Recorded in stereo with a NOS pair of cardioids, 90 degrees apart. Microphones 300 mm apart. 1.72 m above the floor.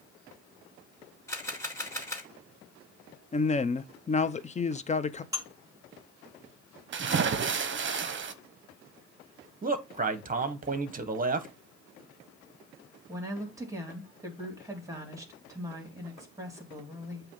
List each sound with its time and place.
1.3 s a camera shutter: 10° left, 3.5 m
3.3 s a man speaking: 25° left, 0.8 m
5.3 s dishes clattering: 10° right, 3 m
6.9 s a splash: 40° right, 1.0 m
9.6 s a man speaking: 30° right, 1.3 m
13.1 s a woman speaking: 10° right, 3 m